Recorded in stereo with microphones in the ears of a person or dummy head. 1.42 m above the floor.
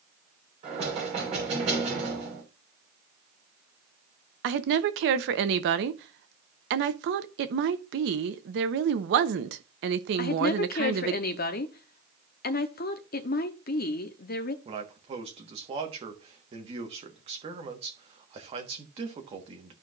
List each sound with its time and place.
0.6 s knocking: 35° right (ahead or behind), 3.5 m
4.4 s a woman speaking: 65° right (ahead or behind), 0.8 m
10.2 s a woman speaking: 50° left (ahead or behind), 0.8 m
14.7 s a man speaking: 30° right (ahead or behind), 1.3 m